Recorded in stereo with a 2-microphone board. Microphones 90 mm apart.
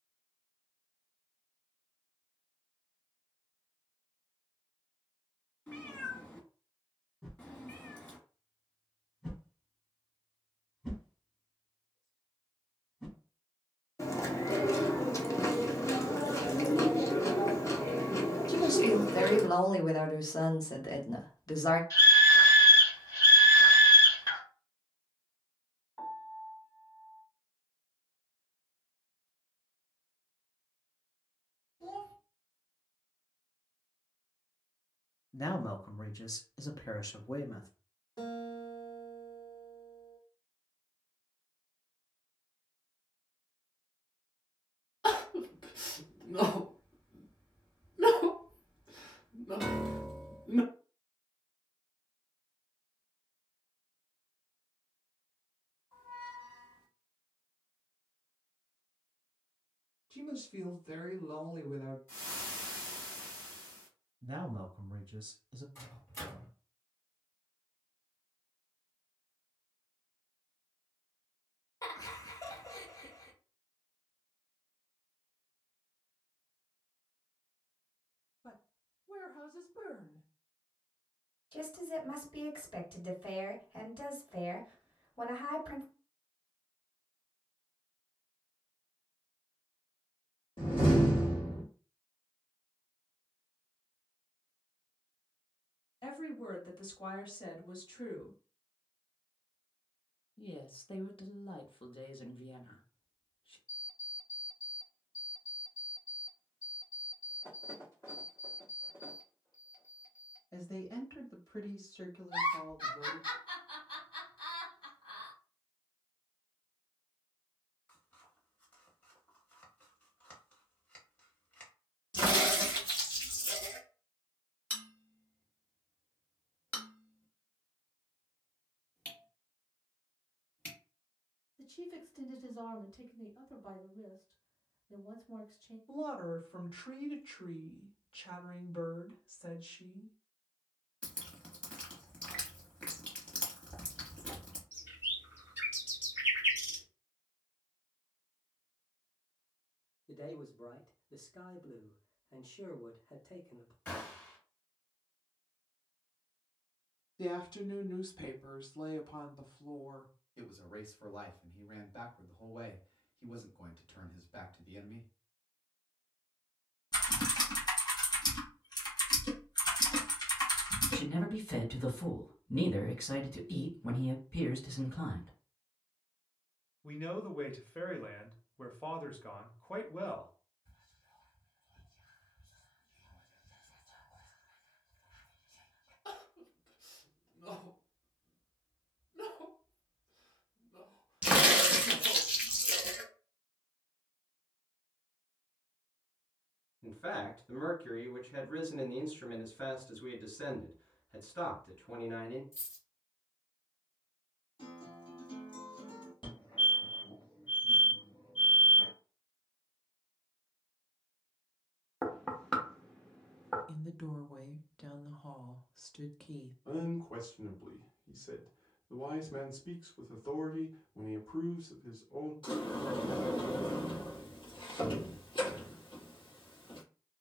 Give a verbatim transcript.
She must feel very lonely without her son, said Edna. The Tsar Now Melcombe Regis is a parish of Weymouth. No. No. No. No. She must feel very lonely without... Now Melcombe Regis is a... But warehouses burn. Just as it must be expected to fare, and does fare, when a high prince... Every word that the squire said was true. Yes, they were delightful days in Vienna. As they entered the pretty circular hall devoted... The chief extended his arm and taking the other by the wrist, then once more exchanged... Flutter from tree to tree, chattering bird, said she. The day was bright, the sky blue, and Sherwood had taken a... The afternoon newspapers lay upon the floor. It was a race for life, and he ran backward the whole way. He wasn't going to turn his back to the enemy. Should never be fed to the full, neither excited to eat when he appears disinclined. We know the way to Fairyland, where Father's gone, quite well. No. No. No. In fact, the mercury, which had risen in the instrument as fast as we had descended, had stopped at twenty-nine in... In the doorway, down the hall, stood Keith. Unquestionably, he said. The wise man speaks with authority when he approves of his own...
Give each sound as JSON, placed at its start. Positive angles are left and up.
{"t": 5.7, "sound": "a cat meowing", "side_deg": 25, "distance_m": 1.4}
{"t": 7.2, "sound": "a whoosh", "side_deg": 0, "distance_m": 0.8}
{"t": 14.0, "sound": "chewing", "side_deg": 35, "distance_m": 0.5}
{"t": 18.5, "sound": "a woman speaking", "side_deg": 45, "distance_m": 0.8}
{"t": 21.9, "sound": "a scream", "side_deg": 40, "distance_m": 0.8}
{"t": 26.0, "sound": "a piano", "side_deg": 15, "distance_m": 0.9}
{"t": 31.8, "sound": "a child speaking", "side_deg": 40, "distance_m": 1.7}
{"t": 35.3, "sound": "a man speaking", "side_deg": 40, "distance_m": 0.6}
{"t": 38.2, "sound": "a guitar", "side_deg": 50, "distance_m": 1.5}
{"t": 45.0, "sound": "crying", "side_deg": 60, "distance_m": 1.8}
{"t": 49.6, "sound": "a piano", "side_deg": -5, "distance_m": 0.7}
{"t": 55.9, "sound": "a squeak", "side_deg": 60, "distance_m": 1.6}
{"t": 60.1, "sound": "a woman speaking", "side_deg": 75, "distance_m": 1.8}
{"t": 62.1, "sound": "frying", "side_deg": 25, "distance_m": 1.5}
{"t": 64.2, "sound": "a man speaking", "side_deg": -70, "distance_m": 0.6}
{"t": 65.8, "sound": "a microwave", "side_deg": 30, "distance_m": 1.8}
{"t": 71.8, "sound": "laughter", "side_deg": 40, "distance_m": 0.5}
{"t": 78.4, "sound": "a woman speaking", "side_deg": 60, "distance_m": 1.0}
{"t": 81.5, "sound": "a woman speaking", "side_deg": 70, "distance_m": 1.9}
{"t": 90.6, "sound": "a door slam", "side_deg": 70, "distance_m": 1.2}
{"t": 96.0, "sound": "a woman speaking", "side_deg": 65, "distance_m": 2.0}
{"t": 100.4, "sound": "a woman speaking", "side_deg": 80, "distance_m": 0.6}
{"t": 103.7, "sound": "an alarm clock", "side_deg": 40, "distance_m": 1.3}
{"t": 110.5, "sound": "a woman speaking", "side_deg": 35, "distance_m": 1.3}
{"t": 112.3, "sound": "a giggle", "side_deg": 75, "distance_m": 2.0}
{"t": 117.9, "sound": "scissors", "side_deg": 20, "distance_m": 0.9}
{"t": 122.1, "sound": "a crack", "side_deg": 55, "distance_m": 1.4}
{"t": 124.7, "sound": "a bell", "side_deg": 20, "distance_m": 1.0}
{"t": 131.6, "sound": "a woman speaking", "side_deg": 40, "distance_m": 1.9}
{"t": 135.9, "sound": "a woman speaking", "side_deg": 85, "distance_m": 1.2}
{"t": 141.0, "sound": "dripping", "side_deg": 15, "distance_m": 1.0}
{"t": 144.7, "sound": "a bird", "side_deg": -25, "distance_m": 1.2}
{"t": 150.1, "sound": "a man speaking", "side_deg": 55, "distance_m": 0.8}
{"t": 153.8, "sound": "a gunshot", "side_deg": 20, "distance_m": 1.6}
{"t": 157.2, "sound": "a woman speaking", "side_deg": 55, "distance_m": 0.7}
{"t": 160.4, "sound": "a man speaking", "side_deg": 80, "distance_m": 1.3}
{"t": 166.9, "sound": "typing on a keyboard", "side_deg": 50, "distance_m": 0.8}
{"t": 170.9, "sound": "a man speaking", "side_deg": 30, "distance_m": 1.7}
{"t": 176.8, "sound": "a man speaking", "side_deg": 15, "distance_m": 0.7}
{"t": 180.7, "sound": "whispering", "side_deg": 55, "distance_m": 1.8}
{"t": 186.1, "sound": "crying", "side_deg": 45, "distance_m": 1.8}
{"t": 191.2, "sound": "a crack", "side_deg": -15, "distance_m": 0.6}
{"t": 196.8, "sound": "a man speaking", "side_deg": 25, "distance_m": 1.6}
{"t": 202.5, "sound": "a dropped coin", "side_deg": 30, "distance_m": 1.6}
{"t": 204.6, "sound": "a guitar", "side_deg": 75, "distance_m": 1.9}
{"t": 206.2, "sound": "a fire alarm", "side_deg": 65, "distance_m": 1.8}
{"t": 212.0, "sound": "knocking", "side_deg": 10, "distance_m": 0.6}
{"t": 213.7, "sound": "a woman speaking", "side_deg": 5, "distance_m": 0.5}
{"t": 216.7, "sound": "a man speaking", "side_deg": 60, "distance_m": 1.4}
{"t": 222.4, "sound": "a sliding door", "side_deg": 65, "distance_m": 0.9}